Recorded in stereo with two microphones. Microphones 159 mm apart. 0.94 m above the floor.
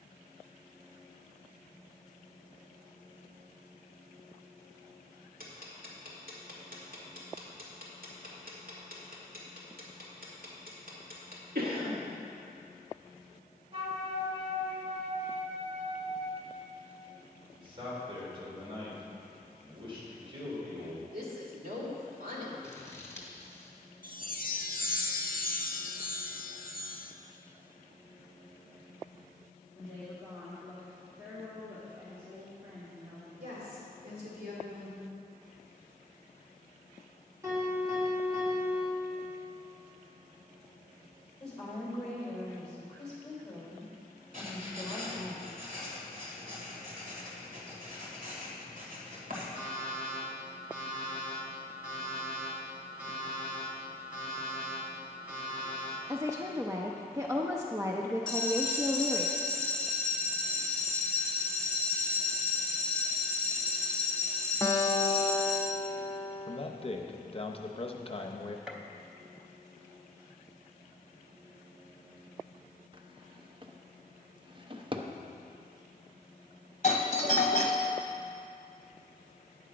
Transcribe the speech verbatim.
Stop there till the night. I wish to kill the old. This is no fun anymore. When they were gone, he looked a farewell look at his old friend Melanie. Yes, into the other room. His iron gray hair was crisply curly, and his dark eyes. As they turned away, they almost collided with Horatio Leary. From that date down to the present time, wait.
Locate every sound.
5.4 s ticking: 65° right (ahead or behind), 1.8 m
11.6 s a cough: 70° right (ahead or behind), 1.5 m
13.7 s a flute: 35° right (ahead or behind), 1.3 m
17.5 s a man speaking: 35° right (ahead or behind), 3.5 m
21.1 s a woman speaking: 70° right (ahead or behind), 2 m
22.6 s scissors: 15° left (ahead or behind), 1.8 m
24.0 s a chime: 60° left (ahead or behind), 0.7 m
29.8 s a woman speaking: 15° right (ahead or behind), 1.9 m
33.4 s a woman speaking: 85° right, 2 m
37.4 s a piano: 20° right (ahead or behind), 3 m
41.4 s a woman speaking: 5° left (ahead or behind), 3 m
44.3 s writing: 60° right (ahead or behind), 1.8 m
49.5 s an alarm clock: 10° right (ahead or behind), 3.5 m
56.1 s a woman speaking: 20° right (ahead or behind), 0.6 m
58.3 s a bell: 5° left (ahead or behind), 1.3 m
64.6 s a guitar: 15° left (ahead or behind), 0.6 m
66.5 s a man speaking: 35° left (ahead or behind), 0.7 m
68.7 s a gunshot: 5° right (ahead or behind), 0.8 m
72.9 s a drawer: 35° right (ahead or behind), 0.6 m
76.8 s a doorbell: 45° left (ahead or behind), 0.8 m